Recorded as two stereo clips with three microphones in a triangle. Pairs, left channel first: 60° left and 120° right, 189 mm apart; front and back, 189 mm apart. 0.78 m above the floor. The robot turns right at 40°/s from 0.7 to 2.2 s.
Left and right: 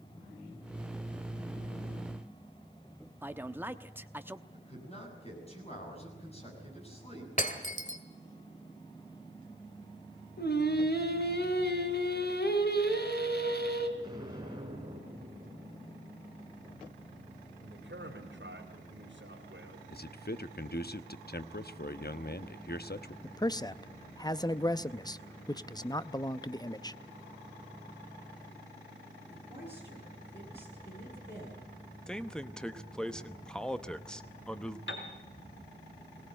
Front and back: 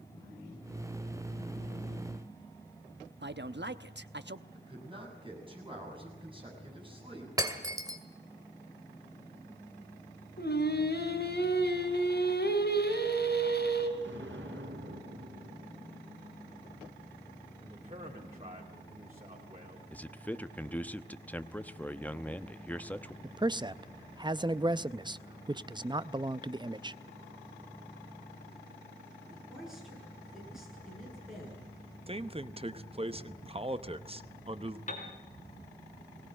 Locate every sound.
3.2 s a man speaking: 160° left, 0.9 m
4.5 s a man speaking: 115° left, 7 m
7.4 s breaking glass: 110° left, 1.8 m
10.4 s singing: 30° left, 2.5 m
14.0 s an explosion: 170° left, 3.5 m
17.6 s a man speaking: 125° right, 3 m
19.9 s a man speaking: 80° left, 0.8 m
23.2 s a man speaking: 120° left, 0.5 m
29.3 s a woman speaking: 90° left, 9.5 m
32.1 s a man speaking: 145° left, 0.9 m
34.9 s a piano: 50° left, 2.5 m